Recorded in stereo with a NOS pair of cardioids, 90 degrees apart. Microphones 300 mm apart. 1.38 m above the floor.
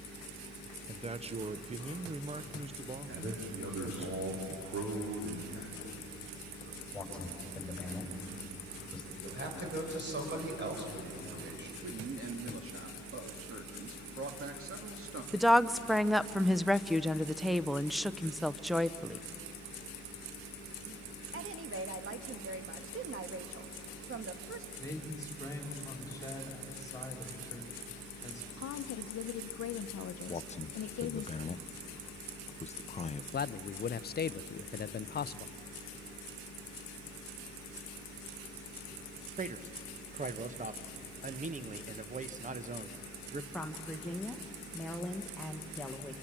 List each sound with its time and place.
0.9 s a man speaking: 20° right, 0.9 m
3.1 s a man speaking: 45° right, 4 m
6.9 s a man speaking: 5° left, 7 m
9.2 s a man speaking: 35° right, 6.5 m
11.8 s a man speaking: 45° right, 2.5 m
15.3 s a woman speaking: straight ahead, 0.7 m
21.3 s a woman speaking: 45° right, 1.7 m
24.8 s a man speaking: 10° left, 4.5 m
28.6 s a woman speaking: 55° left, 0.9 m
30.3 s a man speaking: 20° left, 0.8 m
33.3 s a man speaking: 30° left, 0.6 m
39.4 s a man speaking: 25° right, 1.3 m
43.5 s a woman speaking: straight ahead, 1.5 m